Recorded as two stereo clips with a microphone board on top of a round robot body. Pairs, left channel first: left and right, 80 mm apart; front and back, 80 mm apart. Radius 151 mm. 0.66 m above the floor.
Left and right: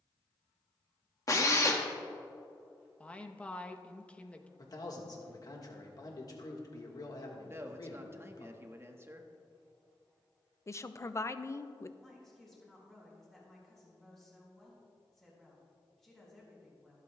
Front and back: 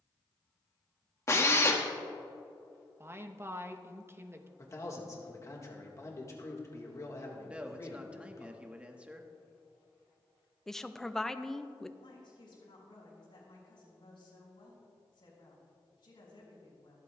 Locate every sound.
1.3 s a drill: 50° left, 1.7 m
3.0 s a woman speaking: 155° left, 1.0 m
4.6 s a man speaking: 55° left, 1.7 m
7.5 s a man speaking: 115° right, 1.2 m
10.7 s a woman speaking: 85° left, 0.7 m
12.0 s a woman speaking: 5° left, 4.5 m